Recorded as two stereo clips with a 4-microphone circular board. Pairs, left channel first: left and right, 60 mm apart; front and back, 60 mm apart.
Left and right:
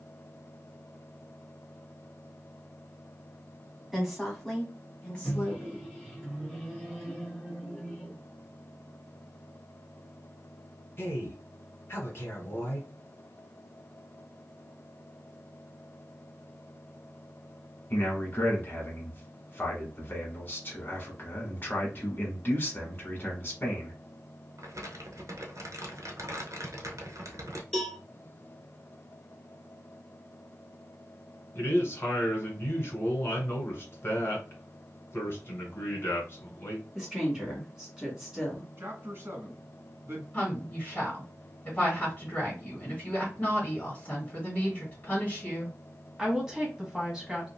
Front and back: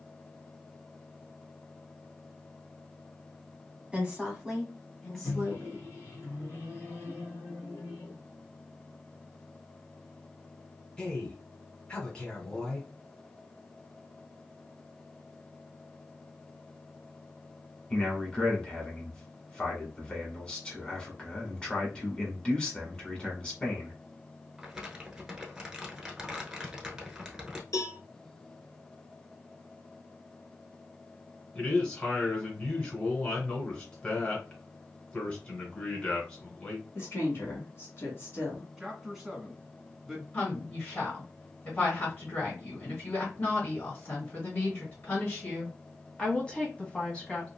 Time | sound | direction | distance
3.9 | a woman speaking | 165° right | 1.3 m
5.2 | a microwave | 10° left | 1.5 m
11.0 | a man speaking | 70° left | 1.7 m
17.9 | a man speaking | 65° left | 1.4 m
24.6 | crumpling | 100° right | 0.8 m
27.7 | a cowbell | 5° left | 1.3 m
31.6 | a man speaking | 65° left | 1.7 m
37.0 | a woman speaking | 10° right | 1.8 m
38.8 | a man speaking | 95° right | 1.6 m
40.3 | a woman speaking | 40° left | 2.0 m
46.2 | a woman speaking | 25° right | 1.1 m